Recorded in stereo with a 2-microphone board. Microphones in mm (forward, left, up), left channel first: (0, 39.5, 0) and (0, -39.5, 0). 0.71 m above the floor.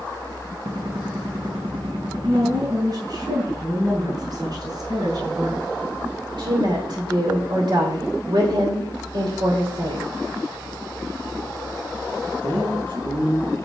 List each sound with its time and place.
0.7 s a gunshot: 75° right (ahead or behind), 5 m
2.1 s a woman speaking: 55° right (ahead or behind), 6 m
6.4 s a woman speaking: 60° right (ahead or behind), 3 m
12.4 s a man speaking: 80° right, 8 m